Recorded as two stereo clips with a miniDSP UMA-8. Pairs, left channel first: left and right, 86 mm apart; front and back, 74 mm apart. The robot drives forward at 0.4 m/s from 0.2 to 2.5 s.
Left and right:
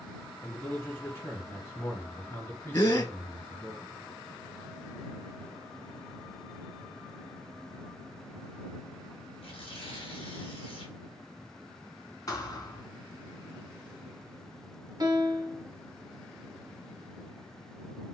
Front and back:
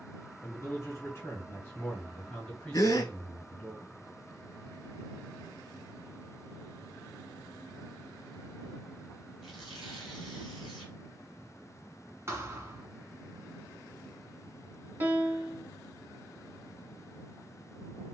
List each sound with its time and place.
0.4 s a man speaking: 30° left, 1.9 m; by 3.7 s 60° left, 1.5 m
2.7 s a gasp: 45° left, 0.7 m
9.4 s tearing paper: 95° left, 1.8 m
12.3 s a thud: 130° left, 0.9 m
15.0 s a piano: 120° right, 0.9 m